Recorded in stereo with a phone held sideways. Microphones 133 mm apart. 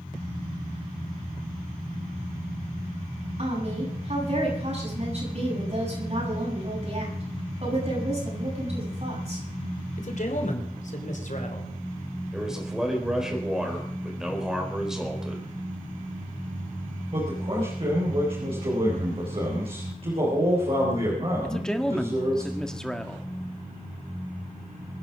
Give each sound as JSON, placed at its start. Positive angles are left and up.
{"t": 3.4, "sound": "a woman speaking", "side_deg": -50, "distance_m": 8.5}
{"t": 10.0, "sound": "a man speaking", "side_deg": 60, "distance_m": 3.0}
{"t": 12.3, "sound": "a man speaking", "side_deg": -5, "distance_m": 4.5}
{"t": 17.1, "sound": "a man speaking", "side_deg": -40, "distance_m": 5.0}
{"t": 21.4, "sound": "a man speaking", "side_deg": 5, "distance_m": 1.5}